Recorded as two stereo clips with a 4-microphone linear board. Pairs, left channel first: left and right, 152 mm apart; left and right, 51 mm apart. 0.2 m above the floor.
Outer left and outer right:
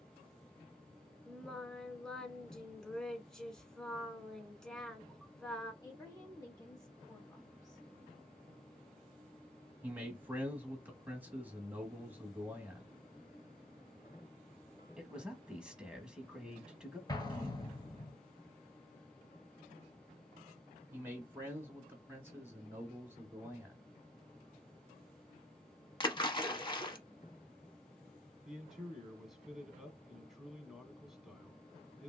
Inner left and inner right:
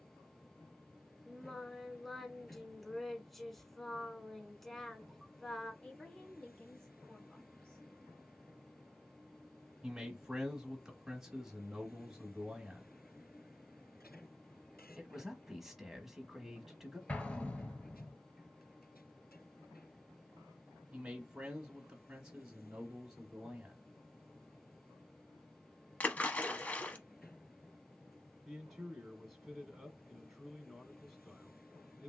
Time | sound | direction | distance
1.3 | singing | 5° left (ahead or behind) | 0.7 m
5.8 | a woman speaking | 25° left (ahead or behind) | 1.2 m
9.8 | a man speaking | 10° right (ahead or behind) | 1.3 m
15.0 | a man speaking | 5° right (ahead or behind) | 1.0 m
17.1 | an explosion | 25° left (ahead or behind) | 0.8 m
20.9 | a man speaking | 15° right (ahead or behind) | 1.0 m
26.0 | a splash | 30° left (ahead or behind) | 0.6 m
28.4 | a man speaking | centre (ahead or behind) | 1.2 m